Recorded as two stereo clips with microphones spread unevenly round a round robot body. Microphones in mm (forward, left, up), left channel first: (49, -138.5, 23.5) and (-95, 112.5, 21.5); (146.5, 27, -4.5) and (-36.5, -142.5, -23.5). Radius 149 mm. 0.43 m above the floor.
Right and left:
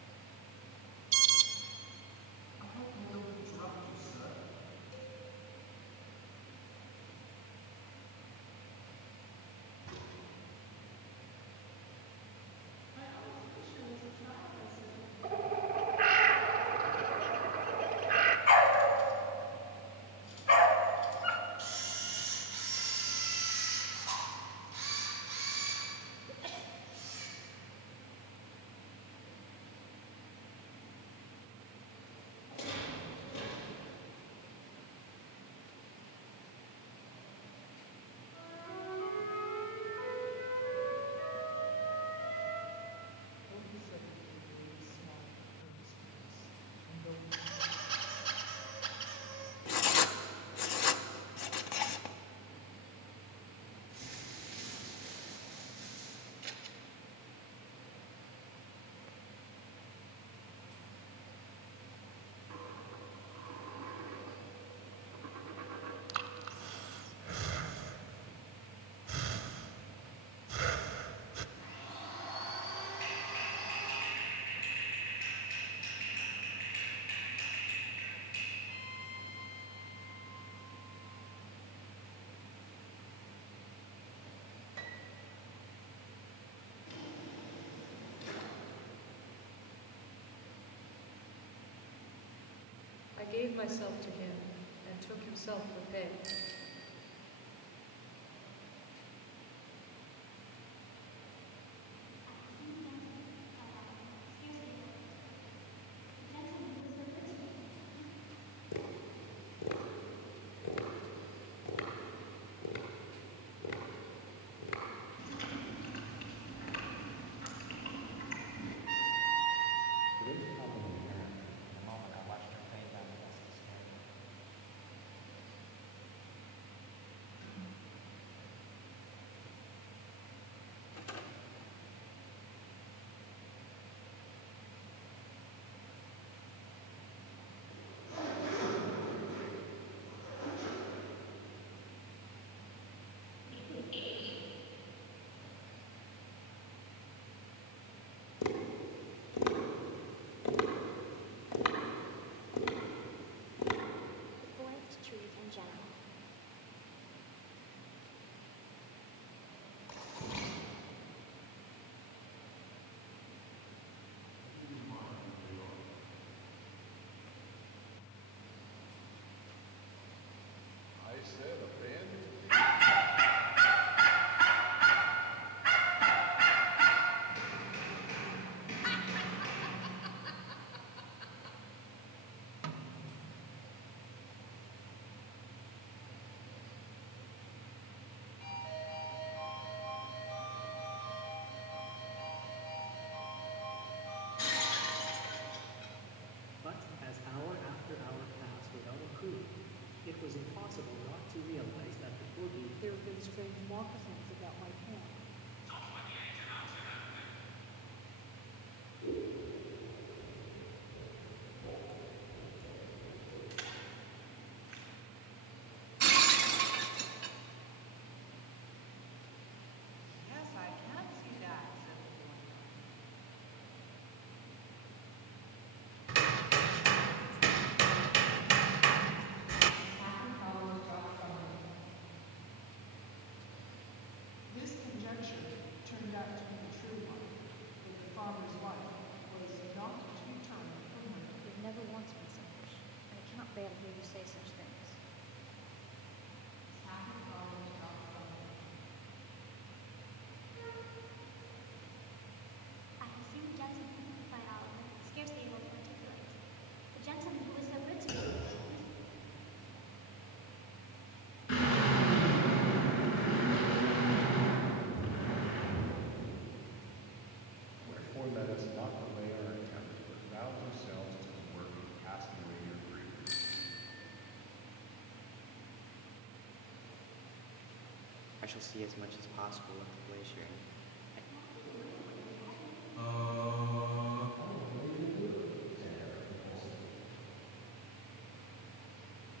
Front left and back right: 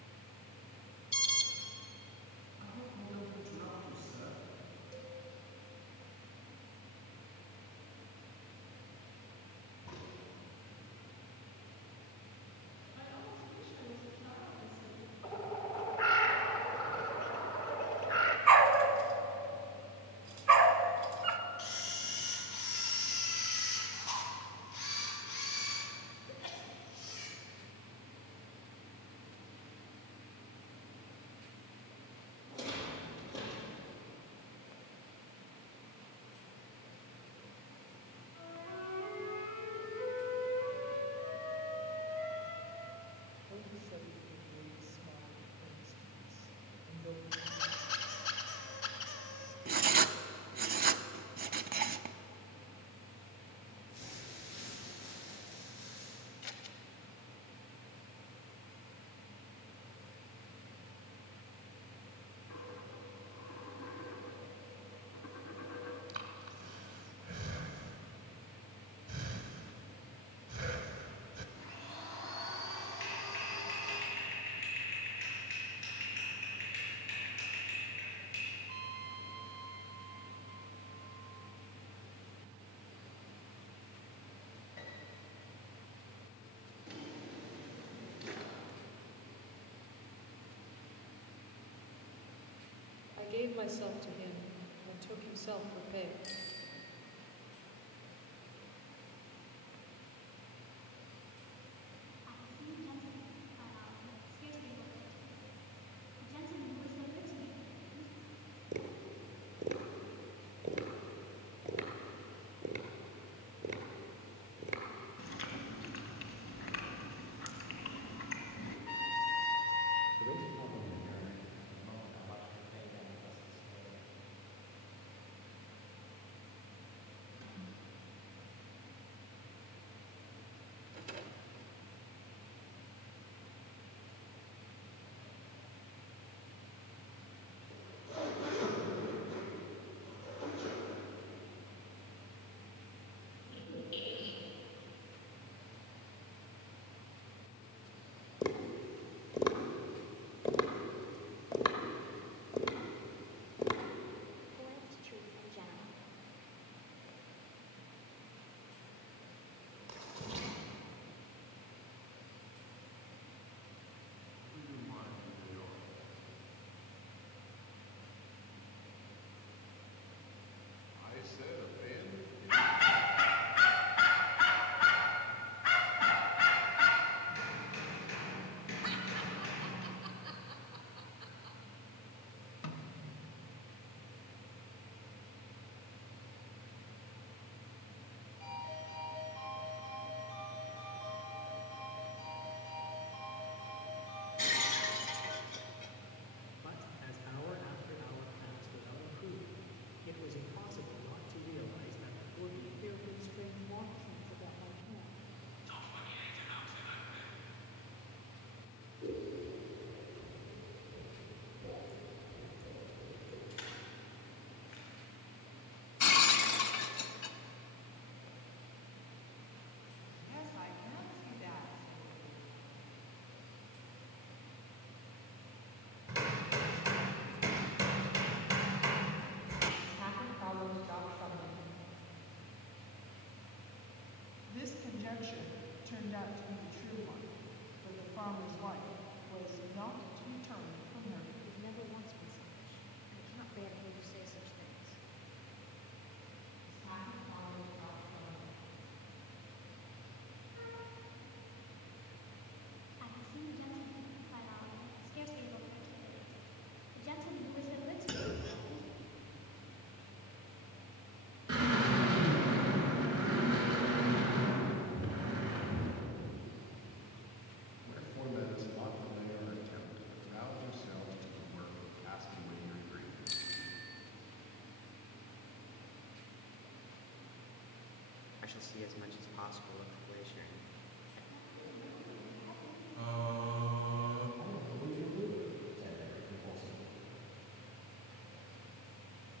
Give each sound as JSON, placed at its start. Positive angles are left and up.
{"t": 1.1, "sound": "an alarm", "azimuth_deg": 95, "distance_m": 0.9}
{"t": 2.6, "sound": "a man speaking", "azimuth_deg": -75, "distance_m": 6.0}
{"t": 4.9, "sound": "a cowbell", "azimuth_deg": -30, "distance_m": 2.0}
{"t": 9.8, "sound": "a crack", "azimuth_deg": 70, "distance_m": 3.5}
{"t": 12.9, "sound": "a woman speaking", "azimuth_deg": 25, "distance_m": 6.0}
{"t": 15.2, "sound": "a bird", "azimuth_deg": 110, "distance_m": 0.9}
{"t": 18.5, "sound": "a dog barking", "azimuth_deg": -115, "distance_m": 1.0}
{"t": 21.6, "sound": "a camera shutter", "azimuth_deg": 35, "distance_m": 3.0}
{"t": 26.3, "sound": "a sneeze", "azimuth_deg": 55, "distance_m": 1.3}
{"t": 32.5, "sound": "a rattle", "azimuth_deg": -35, "distance_m": 7.0}
{"t": 38.3, "sound": "a flute", "azimuth_deg": -25, "distance_m": 5.5}
{"t": 43.5, "sound": "a woman speaking", "azimuth_deg": -80, "distance_m": 1.5}
{"t": 47.3, "sound": "a squeak", "azimuth_deg": 45, "distance_m": 1.4}
{"t": 49.6, "sound": "writing", "azimuth_deg": -80, "distance_m": 0.5}
{"t": 53.9, "sound": "crumpling", "azimuth_deg": 25, "distance_m": 6.5}
{"t": 56.4, "sound": "scissors", "azimuth_deg": 60, "distance_m": 1.0}
{"t": 62.5, "sound": "a dropped coin", "azimuth_deg": 80, "distance_m": 1.1}
{"t": 66.1, "sound": "breathing", "azimuth_deg": 165, "distance_m": 0.6}
{"t": 71.5, "sound": "a blender", "azimuth_deg": -35, "distance_m": 4.5}
{"t": 73.0, "sound": "a clap", "azimuth_deg": 5, "distance_m": 6.5}
{"t": 78.7, "sound": "a trumpet", "azimuth_deg": -85, "distance_m": 1.0}
{"t": 84.8, "sound": "a piano", "azimuth_deg": 105, "distance_m": 2.0}
{"t": 86.9, "sound": "a drawer", "azimuth_deg": -50, "distance_m": 3.0}
{"t": 93.2, "sound": "a woman speaking", "azimuth_deg": -95, "distance_m": 1.2}
{"t": 96.2, "sound": "a bicycle bell", "azimuth_deg": 65, "distance_m": 2.5}
{"t": 102.3, "sound": "a woman speaking", "azimuth_deg": -45, "distance_m": 4.0}
{"t": 108.7, "sound": "tapping", "azimuth_deg": -75, "distance_m": 1.8}
{"t": 115.2, "sound": "chewing", "azimuth_deg": 5, "distance_m": 1.7}
{"t": 118.9, "sound": "a trumpet", "azimuth_deg": 70, "distance_m": 3.0}
{"t": 120.2, "sound": "a man speaking", "azimuth_deg": -5, "distance_m": 1.7}
{"t": 121.7, "sound": "a man speaking", "azimuth_deg": 100, "distance_m": 3.0}
{"t": 127.4, "sound": "a snare drum", "azimuth_deg": -60, "distance_m": 5.5}
{"t": 130.9, "sound": "a rattle", "azimuth_deg": -90, "distance_m": 0.9}
{"t": 137.7, "sound": "a zipper", "azimuth_deg": -25, "distance_m": 6.0}
{"t": 143.5, "sound": "a squeak", "azimuth_deg": -10, "distance_m": 2.5}
{"t": 148.4, "sound": "tapping", "azimuth_deg": -35, "distance_m": 1.1}
{"t": 154.4, "sound": "a woman speaking", "azimuth_deg": 165, "distance_m": 0.8}
{"t": 159.9, "sound": "writing", "azimuth_deg": -70, "distance_m": 6.0}
{"t": 164.4, "sound": "a man speaking", "azimuth_deg": -50, "distance_m": 3.5}
{"t": 170.9, "sound": "a man speaking", "azimuth_deg": 50, "distance_m": 1.7}
{"t": 172.5, "sound": "a dog barking", "azimuth_deg": 55, "distance_m": 1.7}
{"t": 177.3, "sound": "hammering", "azimuth_deg": 10, "distance_m": 4.5}
{"t": 178.8, "sound": "laughter", "azimuth_deg": -95, "distance_m": 1.1}
{"t": 182.6, "sound": "a snare drum", "azimuth_deg": 80, "distance_m": 1.0}
{"t": 188.4, "sound": "a ringtone", "azimuth_deg": -20, "distance_m": 6.0}
{"t": 194.4, "sound": "breaking glass", "azimuth_deg": -15, "distance_m": 1.3}
{"t": 196.6, "sound": "a man speaking", "azimuth_deg": 50, "distance_m": 1.1}
{"t": 202.8, "sound": "a woman speaking", "azimuth_deg": 75, "distance_m": 1.1}
{"t": 205.7, "sound": "whispering", "azimuth_deg": -25, "distance_m": 4.5}
{"t": 209.0, "sound": "scissors", "azimuth_deg": -65, "distance_m": 4.0}
{"t": 213.5, "sound": "crushing", "azimuth_deg": 75, "distance_m": 3.5}
{"t": 216.0, "sound": "breaking glass", "azimuth_deg": 60, "distance_m": 0.8}
{"t": 220.1, "sound": "a woman speaking", "azimuth_deg": 75, "distance_m": 1.8}
{"t": 226.1, "sound": "hammering", "azimuth_deg": 150, "distance_m": 0.8}
{"t": 229.8, "sound": "a woman speaking", "azimuth_deg": -55, "distance_m": 2.5}
{"t": 234.5, "sound": "a woman speaking", "azimuth_deg": -40, "distance_m": 2.5}
{"t": 241.4, "sound": "a woman speaking", "azimuth_deg": 35, "distance_m": 0.8}
{"t": 246.7, "sound": "a woman speaking", "azimuth_deg": -25, "distance_m": 3.0}
{"t": 250.5, "sound": "a flute", "azimuth_deg": 60, "distance_m": 4.5}
{"t": 253.0, "sound": "a woman speaking", "azimuth_deg": 80, "distance_m": 1.8}
{"t": 258.1, "sound": "a clunk", "azimuth_deg": -45, "distance_m": 1.5}
{"t": 261.5, "sound": "a drill", "azimuth_deg": -65, "distance_m": 6.0}
{"t": 267.9, "sound": "a man speaking", "azimuth_deg": 40, "distance_m": 2.5}
{"t": 273.3, "sound": "a bicycle bell", "azimuth_deg": -25, "distance_m": 3.0}
{"t": 278.4, "sound": "a man speaking", "azimuth_deg": 65, "distance_m": 0.9}
{"t": 281.3, "sound": "a woman speaking", "azimuth_deg": -15, "distance_m": 3.5}
{"t": 283.0, "sound": "singing", "azimuth_deg": -100, "distance_m": 1.0}
{"t": 284.4, "sound": "a man speaking", "azimuth_deg": -75, "distance_m": 3.0}